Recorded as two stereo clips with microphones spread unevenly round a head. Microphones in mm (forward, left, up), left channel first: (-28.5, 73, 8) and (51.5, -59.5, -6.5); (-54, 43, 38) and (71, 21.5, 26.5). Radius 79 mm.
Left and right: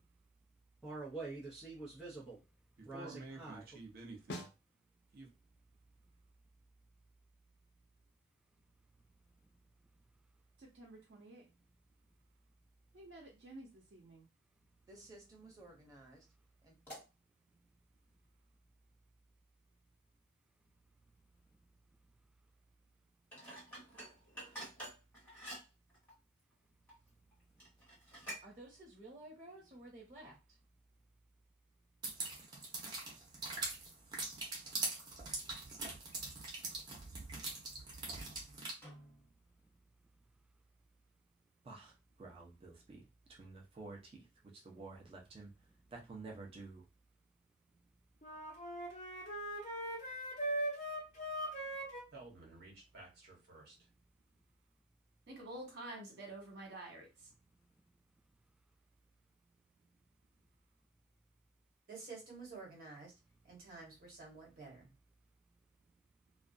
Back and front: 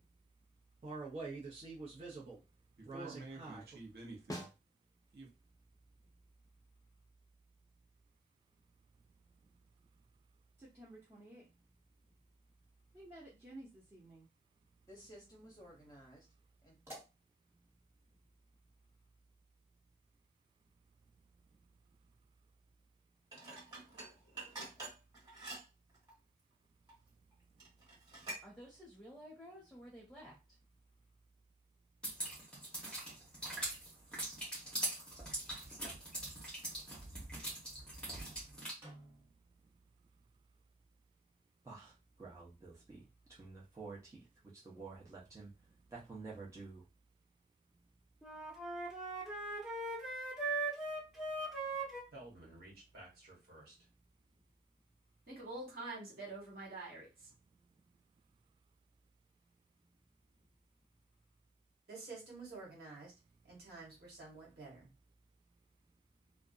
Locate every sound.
0.8 s a man speaking: 30° left, 0.8 m
2.8 s a man speaking: 35° right, 0.8 m
4.3 s a snare drum: 105° left, 0.5 m
10.6 s a woman speaking: 80° right, 0.7 m
14.9 s a woman speaking: 130° right, 0.8 m
16.9 s a pop: 55° left, 1.8 m
23.3 s dishes clattering: 45° left, 1.7 m
28.4 s a woman speaking: 105° right, 0.8 m
32.0 s dripping: 115° right, 0.8 m
38.8 s a snare drum: 50° left, 2.0 m
41.6 s a man speaking: 75° right, 0.6 m
48.2 s a flute: 75° left, 0.9 m
52.1 s a man speaking: 35° right, 1.3 m
55.3 s a woman speaking: 45° right, 1.3 m
61.9 s a woman speaking: 25° right, 1.3 m